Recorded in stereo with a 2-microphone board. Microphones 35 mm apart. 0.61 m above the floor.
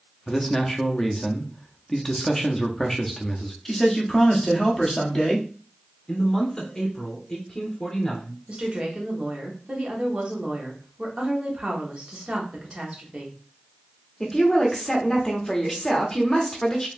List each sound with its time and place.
0.3 s a man speaking: 10° left (ahead or behind), 0.8 m
3.6 s a man speaking: 5° left (ahead or behind), 1.1 m
6.1 s a man speaking: 20° left (ahead or behind), 1.4 m
8.5 s a woman speaking: 35° right (ahead or behind), 1.3 m
14.2 s a woman speaking: 15° left (ahead or behind), 1.0 m